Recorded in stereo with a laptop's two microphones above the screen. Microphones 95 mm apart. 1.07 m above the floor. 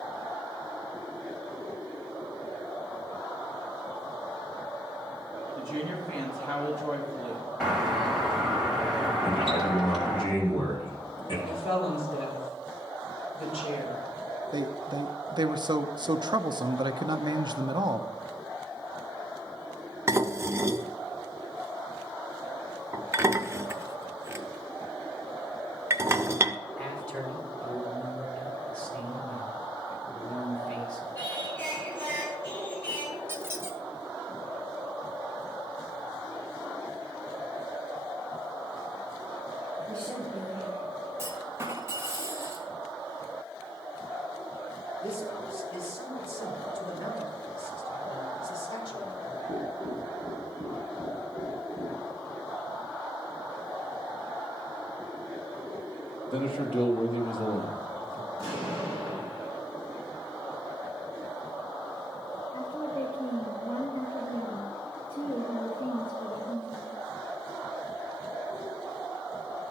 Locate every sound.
5.5 s a woman speaking: 30° left (ahead or behind), 5 m
7.6 s a doorbell: centre (ahead or behind), 2 m
9.2 s a man speaking: 60° left (ahead or behind), 4 m
11.5 s a woman speaking: 75° left (ahead or behind), 3.5 m
14.5 s a man speaking: 50° right (ahead or behind), 0.6 m
20.1 s dishes clattering: 30° right (ahead or behind), 0.6 m
26.8 s a man speaking: 10° left (ahead or behind), 2 m
31.1 s singing: 25° left (ahead or behind), 4.5 m
33.3 s a squeak: 25° right (ahead or behind), 0.8 m
39.9 s a woman speaking: 25° left (ahead or behind), 5 m
41.2 s a clunk: 25° right (ahead or behind), 1.5 m
45.0 s a man speaking: 55° left (ahead or behind), 4.5 m
49.5 s tapping: 60° left (ahead or behind), 5.5 m
56.3 s a man speaking: 65° left (ahead or behind), 1.9 m
58.3 s an explosion: 45° left (ahead or behind), 5.5 m
62.5 s a woman speaking: 60° left (ahead or behind), 1.6 m